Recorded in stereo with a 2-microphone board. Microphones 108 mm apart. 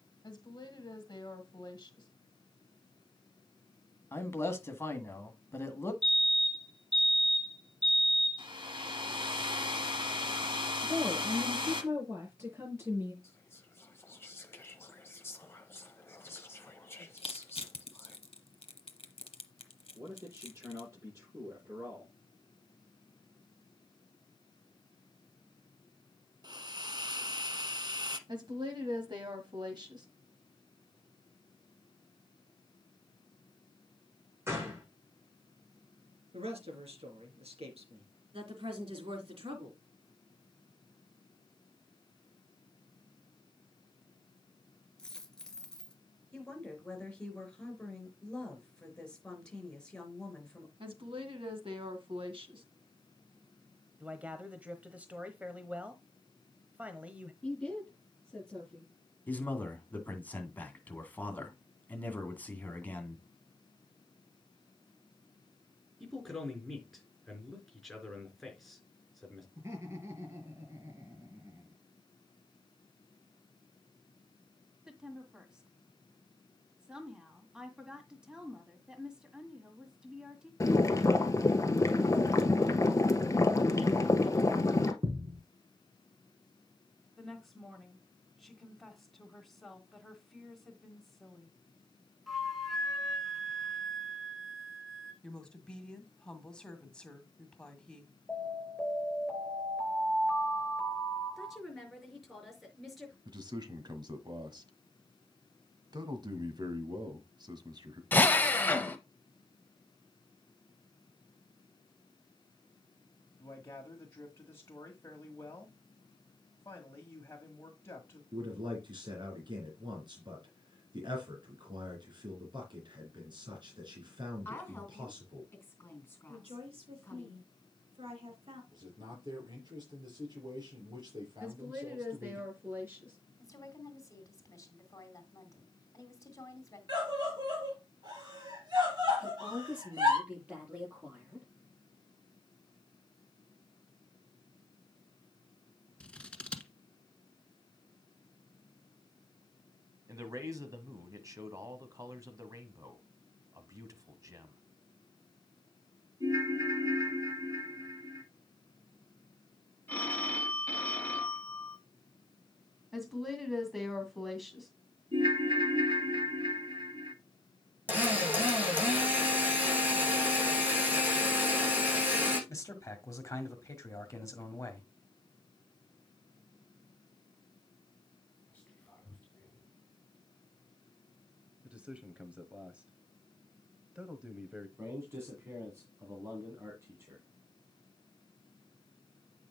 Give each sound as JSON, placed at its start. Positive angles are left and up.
{"t": 0.2, "sound": "a woman speaking", "side_deg": 40, "distance_m": 1.8}
{"t": 4.1, "sound": "a man speaking", "side_deg": 25, "distance_m": 1.5}
{"t": 6.0, "sound": "a fire alarm", "side_deg": -60, "distance_m": 4.0}
{"t": 8.4, "sound": "a hair dryer", "side_deg": -50, "distance_m": 1.4}
{"t": 10.8, "sound": "a woman speaking", "side_deg": -25, "distance_m": 6.5}
{"t": 13.2, "sound": "whispering", "side_deg": 25, "distance_m": 1.0}
{"t": 17.2, "sound": "crushing", "side_deg": 65, "distance_m": 1.4}
{"t": 19.9, "sound": "a man speaking", "side_deg": -30, "distance_m": 6.5}
{"t": 26.4, "sound": "a hiss", "side_deg": -45, "distance_m": 0.8}
{"t": 28.3, "sound": "a woman speaking", "side_deg": -45, "distance_m": 1.2}
{"t": 34.5, "sound": "a gunshot", "side_deg": -25, "distance_m": 7.0}
{"t": 36.3, "sound": "a man speaking", "side_deg": -70, "distance_m": 3.5}
{"t": 38.3, "sound": "a woman speaking", "side_deg": -60, "distance_m": 3.5}
{"t": 45.0, "sound": "a dropped coin", "side_deg": 5, "distance_m": 2.0}
{"t": 46.3, "sound": "a woman speaking", "side_deg": 10, "distance_m": 3.5}
{"t": 50.8, "sound": "a woman speaking", "side_deg": -55, "distance_m": 2.0}
{"t": 54.0, "sound": "a man speaking", "side_deg": -15, "distance_m": 1.0}
{"t": 57.4, "sound": "a woman speaking", "side_deg": 5, "distance_m": 6.5}
{"t": 59.3, "sound": "a man speaking", "side_deg": 15, "distance_m": 2.0}
{"t": 66.0, "sound": "a man speaking", "side_deg": 0, "distance_m": 4.0}
{"t": 69.5, "sound": "laughter", "side_deg": -25, "distance_m": 5.0}
{"t": 74.9, "sound": "a woman speaking", "side_deg": -10, "distance_m": 1.6}
{"t": 80.6, "sound": "boiling", "side_deg": 30, "distance_m": 1.0}
{"t": 85.0, "sound": "a thud", "side_deg": -55, "distance_m": 3.0}
{"t": 87.2, "sound": "a woman speaking", "side_deg": 0, "distance_m": 1.9}
{"t": 92.3, "sound": "a flute", "side_deg": 0, "distance_m": 1.9}
{"t": 95.2, "sound": "a woman speaking", "side_deg": 10, "distance_m": 2.0}
{"t": 98.3, "sound": "an alarm", "side_deg": 0, "distance_m": 5.5}
{"t": 101.4, "sound": "a woman speaking", "side_deg": 0, "distance_m": 5.0}
{"t": 103.2, "sound": "a man speaking", "side_deg": -45, "distance_m": 1.5}
{"t": 108.1, "sound": "a drill", "side_deg": 20, "distance_m": 1.1}
{"t": 113.4, "sound": "a man speaking", "side_deg": 25, "distance_m": 1.6}
{"t": 118.3, "sound": "a man speaking", "side_deg": -45, "distance_m": 3.0}
{"t": 124.5, "sound": "a woman speaking", "side_deg": 20, "distance_m": 3.0}
{"t": 126.3, "sound": "a woman speaking", "side_deg": -60, "distance_m": 4.0}
{"t": 128.7, "sound": "a man speaking", "side_deg": -45, "distance_m": 5.0}
{"t": 131.4, "sound": "a woman speaking", "side_deg": -20, "distance_m": 5.0}
{"t": 133.4, "sound": "a woman speaking", "side_deg": 30, "distance_m": 2.0}
{"t": 136.9, "sound": "a scream", "side_deg": -40, "distance_m": 4.5}
{"t": 139.2, "sound": "a woman speaking", "side_deg": -15, "distance_m": 6.5}
{"t": 146.0, "sound": "scissors", "side_deg": 10, "distance_m": 1.2}
{"t": 150.1, "sound": "a man speaking", "side_deg": -35, "distance_m": 1.5}
{"t": 156.2, "sound": "a ringtone", "side_deg": -35, "distance_m": 1.1}
{"t": 159.9, "sound": "a phone ringing", "side_deg": 20, "distance_m": 1.9}
{"t": 162.9, "sound": "a woman speaking", "side_deg": 0, "distance_m": 2.0}
{"t": 165.1, "sound": "a ringtone", "side_deg": -50, "distance_m": 0.6}
{"t": 167.9, "sound": "a drill", "side_deg": -15, "distance_m": 4.5}
{"t": 172.5, "sound": "a man speaking", "side_deg": 30, "distance_m": 1.7}
{"t": 178.5, "sound": "whispering", "side_deg": 15, "distance_m": 2.5}
{"t": 181.6, "sound": "a man speaking", "side_deg": -10, "distance_m": 1.0}
{"t": 184.8, "sound": "a man speaking", "side_deg": -25, "distance_m": 2.0}